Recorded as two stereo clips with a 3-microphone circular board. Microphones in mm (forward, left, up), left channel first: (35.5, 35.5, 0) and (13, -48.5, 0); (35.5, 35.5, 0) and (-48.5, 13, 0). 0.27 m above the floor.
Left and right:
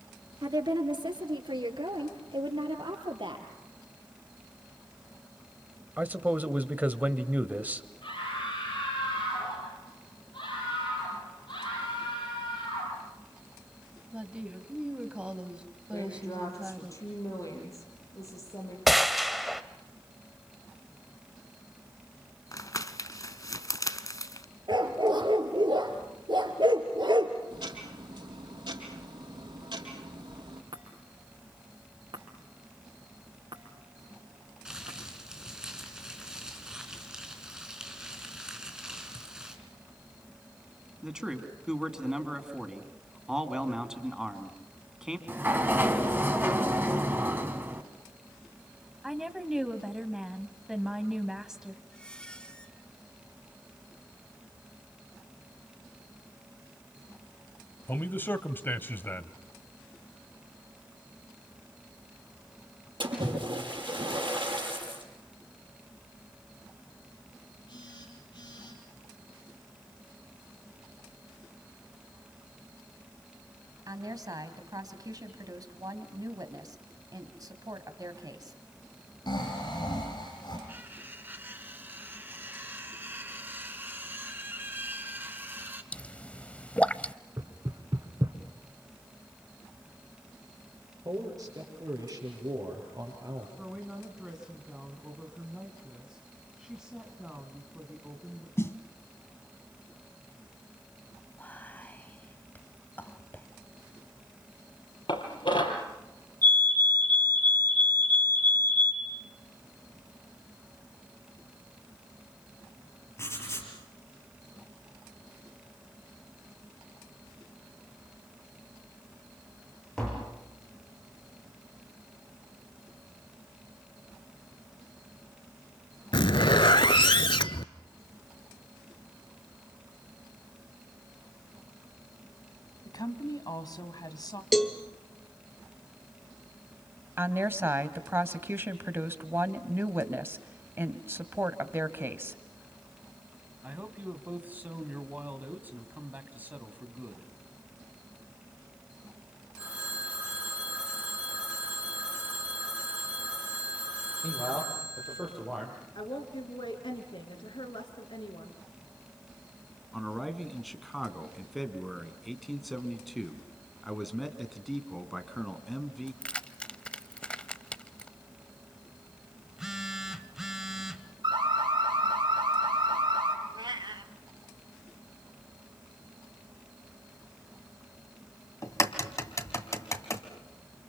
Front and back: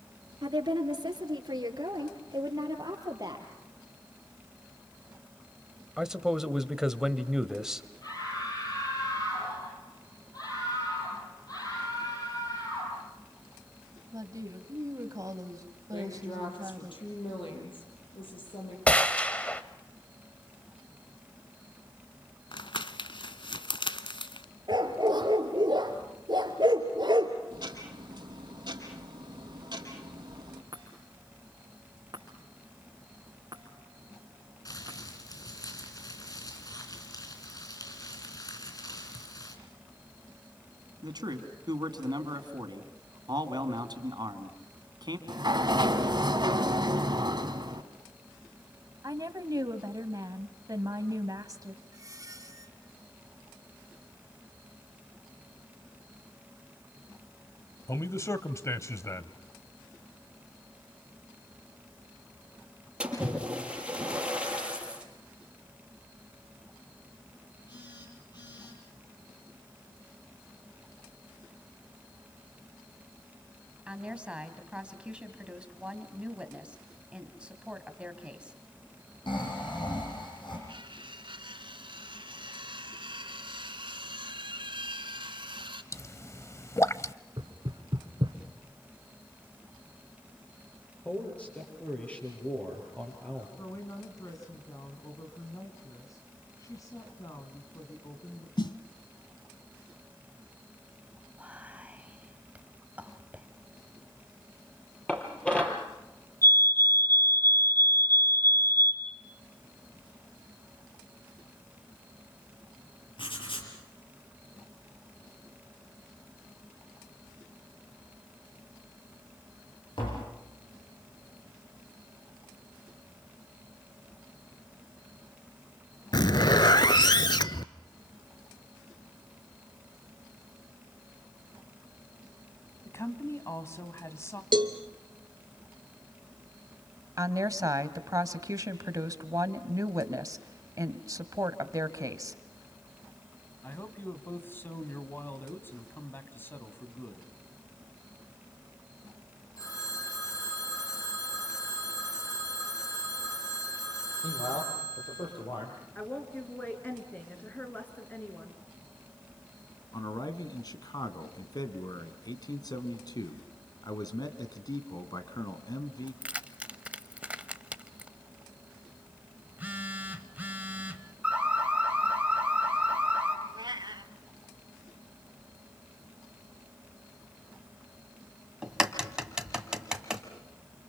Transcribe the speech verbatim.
Had there been a necessity for your going, they would not have offered that. I suppose it was because Wendy knew this. But do you, do you recall those first drops for two millions? This is something. The troop, who were to the number of forty, all well mounted and armed, came. I never knew a better man than my new master. Tell me the circumstances then. On their side, the prosecution produced one new witness in support of their case. Poland's declaration of war on Alma. Throwing on a dressing gown over her nightdress, she sat down before the open window. The company also had a soft. On their side, the prosecution produced one new witness in support of their case. I hope you have both sown your wild oats and have come back to settle for good. Meanwhile, at the first alarm, I won't give away anything, and to her less than anyone. On arriving in Chicago in February eighteen seventy-two, I was met at the depot by Colonel M V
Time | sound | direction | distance
0.4 | a woman speaking | 135° right | 3.5 m
6.0 | a man speaking | 95° right | 1.1 m
8.0 | a scream | 60° left | 6.5 m
14.1 | a woman speaking | 175° right | 1.8 m
15.9 | a woman speaking | 25° left | 8.5 m
18.9 | a gunshot | 15° right | 1.2 m
22.5 | crumpling | 30° left | 0.9 m
24.7 | a dog barking | 130° right | 2.5 m
27.5 | ticking | 130° right | 5 m
30.7 | a chime | 125° right | 5 m
34.6 | crumpling | 25° right | 3.5 m
41.0 | a man speaking | 175° left | 3 m
45.3 | a sliding door | 165° right | 2 m
49.0 | a woman speaking | 175° left | 1.5 m
51.9 | a squeak | 155° left | 1.5 m
57.9 | a man speaking | 30° left | 1.3 m
63.0 | a splash | 85° right | 6 m
67.7 | a phone buzzing | 50° left | 6 m
73.9 | a woman speaking | 90° right | 2 m
79.3 | snoring | 45° left | 9 m
80.7 | cutlery clinking | 170° right | 2.0 m
85.9 | a pop | 15° left | 0.6 m
87.4 | knocking | 150° right | 2.5 m
91.0 | a man speaking | 60° right | 7.5 m
93.6 | a woman speaking | 25° right | 2.5 m
98.6 | a snare drum | 20° left | 1.1 m
101.3 | whispering | 130° left | 1.6 m
105.1 | dishes clattering | 90° left | 4 m
106.4 | a fire alarm | 125° right | 4 m
113.2 | writing | 15° left | 5 m
120.0 | tapping | 5° right | 9.5 m
126.1 | a zipper | 50° left | 0.5 m
132.8 | a woman speaking | 60° left | 1.8 m
134.5 | a cowbell | 165° left | 1.5 m
137.2 | a woman speaking | 155° right | 1.4 m
143.6 | a man speaking | 40° right | 1.9 m
149.6 | a phone ringing | 30° right | 7.5 m
154.2 | a man speaking | 15° right | 7.5 m
155.9 | a woman speaking | 85° left | 4 m
159.9 | a man speaking | 15° right | 2 m
166.1 | keys jangling | 135° left | 0.6 m
169.4 | a phone buzzing | straight behind | 1.3 m
171.2 | an alarm | 90° right | 4.5 m
173.6 | a cat meowing | 135° right | 1.1 m
178.6 | a crack | 115° left | 1.9 m